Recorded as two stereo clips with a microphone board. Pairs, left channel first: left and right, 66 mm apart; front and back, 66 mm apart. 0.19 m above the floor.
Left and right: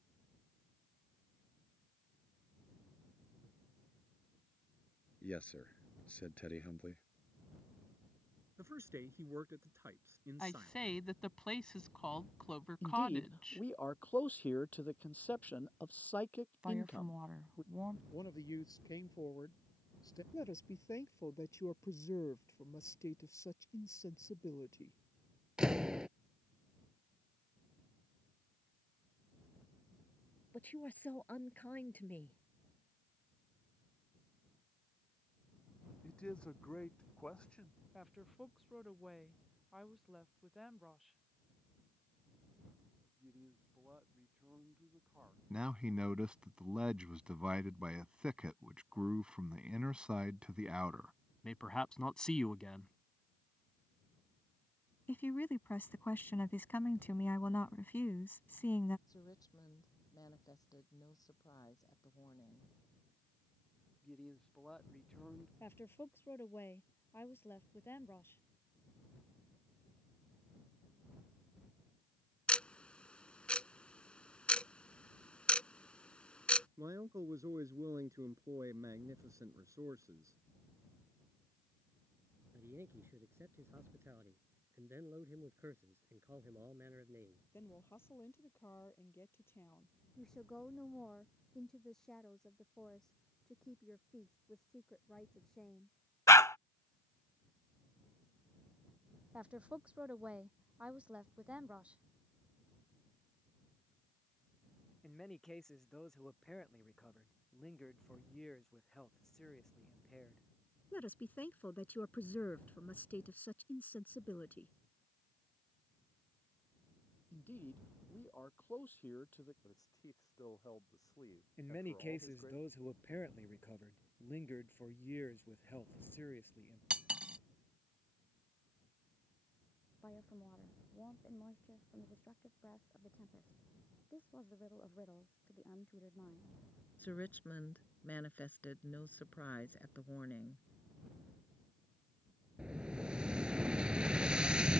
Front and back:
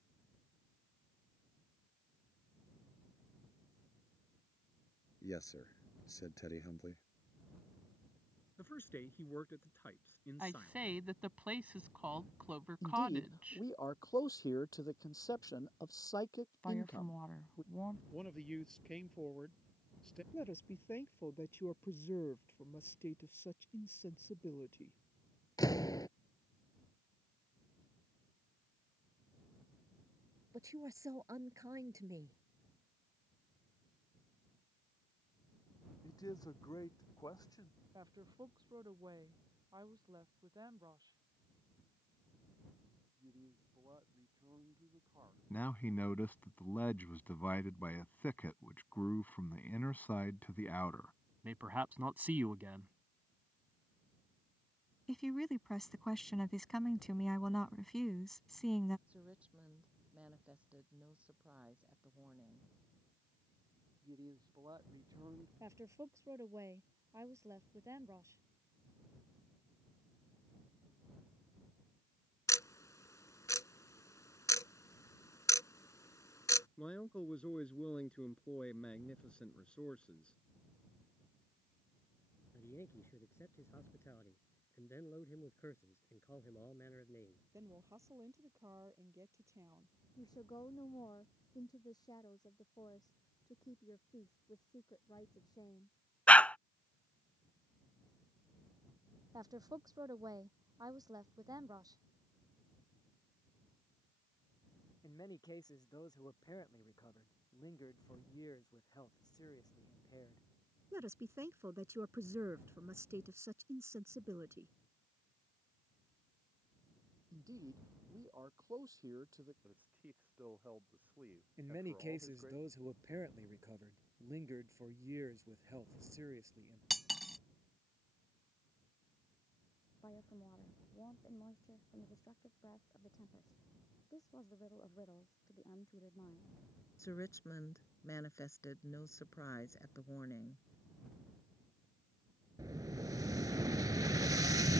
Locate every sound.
5.2 s a man speaking: 20° left
8.6 s a man speaking: 50° right
10.4 s a woman speaking: 150° left
12.8 s a man speaking: 25° left
16.6 s a woman speaking: 35° right
18.1 s a man speaking: 80° left
20.3 s a woman speaking: 50° left
25.6 s a door slam: 10° right
30.5 s a woman speaking: 155° left
36.0 s a man speaking: 15° left
37.9 s a woman speaking: straight behind
43.2 s a man speaking: 165° right
45.5 s a man speaking: 30° right
51.4 s a man speaking: 155° left
55.1 s a woman speaking: 80° left
59.1 s a woman speaking: 110° left
64.0 s a man speaking: 170° left
65.6 s a woman speaking: 140° left
72.5 s ticking: 20° left
76.8 s a man speaking: 70° right
82.5 s a man speaking: 45° right
87.5 s a woman speaking: 140° left
90.2 s a woman speaking: 10° left
96.3 s a dog barking: 65° left
99.3 s a woman speaking: 160° right
105.0 s a man speaking: 5° left
110.9 s a woman speaking: 145° left
117.3 s a man speaking: 150° left
119.6 s a man speaking: 115° left
121.6 s a man speaking: 145° left
126.9 s cutlery clinking: 90° right
130.0 s a woman speaking: 25° left
137.0 s a woman speaking: 30° left
142.6 s an explosion: 165° right